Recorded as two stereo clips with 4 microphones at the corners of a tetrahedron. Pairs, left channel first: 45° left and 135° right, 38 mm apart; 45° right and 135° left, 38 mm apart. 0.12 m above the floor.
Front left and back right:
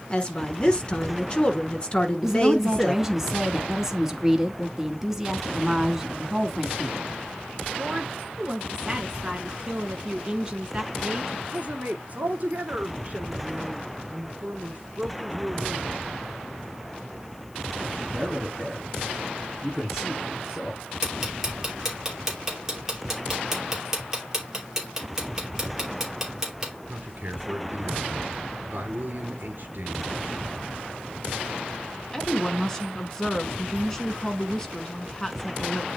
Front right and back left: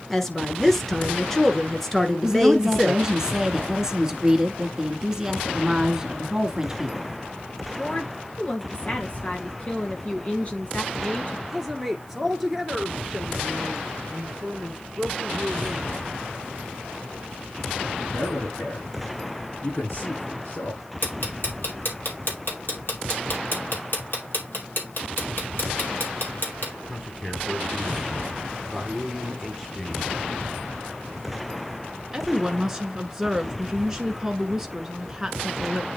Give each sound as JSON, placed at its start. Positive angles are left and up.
{"t": 0.1, "sound": "a woman speaking", "azimuth_deg": 25, "distance_m": 1.2}
{"t": 2.2, "sound": "a woman speaking", "azimuth_deg": 170, "distance_m": 1.2}
{"t": 7.8, "sound": "a woman speaking", "azimuth_deg": -65, "distance_m": 1.9}
{"t": 11.5, "sound": "a woman speaking", "azimuth_deg": -135, "distance_m": 1.5}
{"t": 18.1, "sound": "a man speaking", "azimuth_deg": -50, "distance_m": 4.5}
{"t": 21.0, "sound": "ticking", "azimuth_deg": -60, "distance_m": 3.0}
{"t": 26.9, "sound": "a man speaking", "azimuth_deg": -125, "distance_m": 2.5}
{"t": 32.1, "sound": "a woman speaking", "azimuth_deg": 75, "distance_m": 1.3}